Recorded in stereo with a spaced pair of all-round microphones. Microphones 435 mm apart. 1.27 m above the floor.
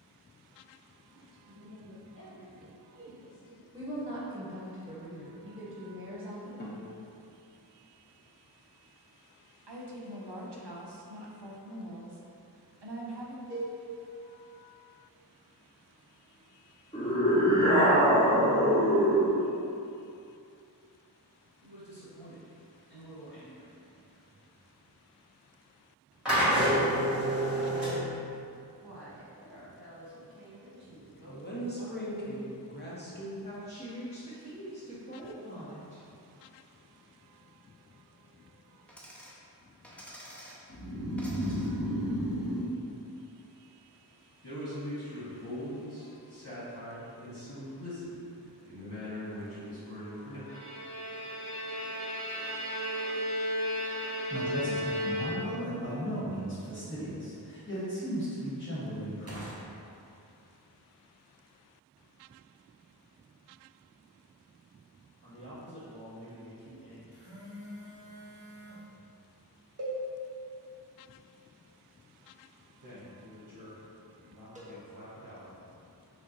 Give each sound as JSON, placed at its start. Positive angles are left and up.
{"t": 1.1, "sound": "a woman speaking", "side_deg": -50, "distance_m": 0.7}
{"t": 3.7, "sound": "a woman speaking", "side_deg": -10, "distance_m": 0.7}
{"t": 6.6, "sound": "a guitar", "side_deg": 25, "distance_m": 0.8}
{"t": 9.7, "sound": "a woman speaking", "side_deg": -75, "distance_m": 0.7}
{"t": 13.5, "sound": "a cowbell", "side_deg": -20, "distance_m": 1.9}
{"t": 16.9, "sound": "a scream", "side_deg": 20, "distance_m": 1.8}
{"t": 21.6, "sound": "a man speaking", "side_deg": 70, "distance_m": 1.8}
{"t": 26.2, "sound": "a drill", "side_deg": -5, "distance_m": 1.7}
{"t": 28.8, "sound": "a woman speaking", "side_deg": -65, "distance_m": 1.2}
{"t": 31.3, "sound": "a woman speaking", "side_deg": 25, "distance_m": 0.8}
{"t": 33.4, "sound": "a woman speaking", "side_deg": 20, "distance_m": 0.8}
{"t": 38.9, "sound": "a dropped coin", "side_deg": 5, "distance_m": 0.6}
{"t": 40.7, "sound": "snoring", "side_deg": 50, "distance_m": 0.8}
{"t": 44.4, "sound": "a man speaking", "side_deg": 70, "distance_m": 1.8}
{"t": 50.5, "sound": "a violin", "side_deg": -30, "distance_m": 0.7}
{"t": 54.3, "sound": "a man speaking", "side_deg": 30, "distance_m": 1.3}
{"t": 59.3, "sound": "a gunshot", "side_deg": -35, "distance_m": 0.7}
{"t": 65.2, "sound": "a man speaking", "side_deg": -35, "distance_m": 2.0}
{"t": 67.1, "sound": "a phone buzzing", "side_deg": -35, "distance_m": 1.0}
{"t": 69.8, "sound": "a cowbell", "side_deg": -40, "distance_m": 0.8}
{"t": 72.8, "sound": "a man speaking", "side_deg": -50, "distance_m": 0.8}
{"t": 74.5, "sound": "a cowbell", "side_deg": -20, "distance_m": 0.6}